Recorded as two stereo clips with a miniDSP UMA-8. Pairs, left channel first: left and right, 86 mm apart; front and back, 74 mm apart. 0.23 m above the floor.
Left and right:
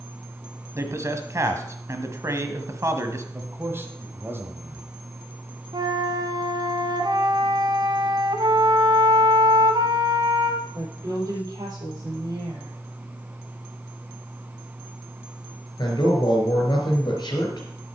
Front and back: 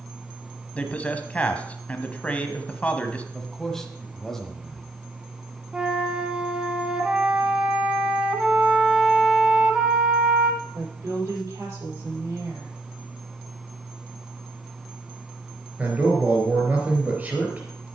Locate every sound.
0.8 s a man speaking: 60° right, 1.2 m
3.3 s a man speaking: 75° right, 1.4 m
5.7 s a flute: 105° right, 1.3 m
10.7 s a woman speaking: 135° right, 7 m
15.8 s a man speaking: 115° left, 4 m